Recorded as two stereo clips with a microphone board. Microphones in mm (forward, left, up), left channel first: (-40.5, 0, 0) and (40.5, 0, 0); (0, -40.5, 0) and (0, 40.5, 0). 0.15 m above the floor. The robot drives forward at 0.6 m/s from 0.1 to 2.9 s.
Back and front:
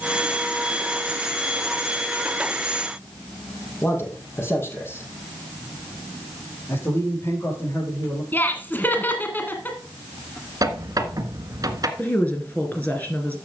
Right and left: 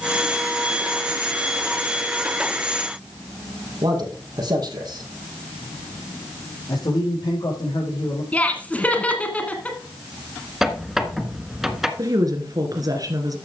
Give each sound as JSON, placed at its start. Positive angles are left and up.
{"t": 3.8, "sound": "a man speaking", "azimuth_deg": 125, "distance_m": 5.5}
{"t": 6.7, "sound": "a man speaking", "azimuth_deg": -120, "distance_m": 6.0}
{"t": 8.3, "sound": "laughter", "azimuth_deg": -145, "distance_m": 1.6}
{"t": 10.6, "sound": "a squeak", "azimuth_deg": 5, "distance_m": 1.5}
{"t": 12.0, "sound": "a woman speaking", "azimuth_deg": 115, "distance_m": 2.5}